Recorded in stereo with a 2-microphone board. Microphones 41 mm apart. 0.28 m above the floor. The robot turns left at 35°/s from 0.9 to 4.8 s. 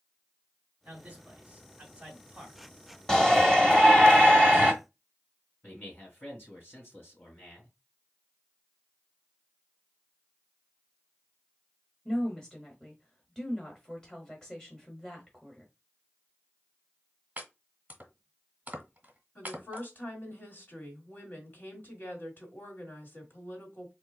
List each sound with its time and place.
0.8 s a man speaking: 120° right, 2.5 m; by 2.6 s 175° right, 2.5 m
3.1 s a shout: 15° left (ahead or behind), 1.4 m; by 4.7 s 30° left (ahead or behind), 1.4 m
5.6 s a man speaking: 45° left (ahead or behind), 3 m
12.1 s a woman speaking: 15° left (ahead or behind), 1.1 m
17.4 s chopping: 30° right (ahead or behind), 1.1 m
19.4 s a woman speaking: 50° left (ahead or behind), 1.9 m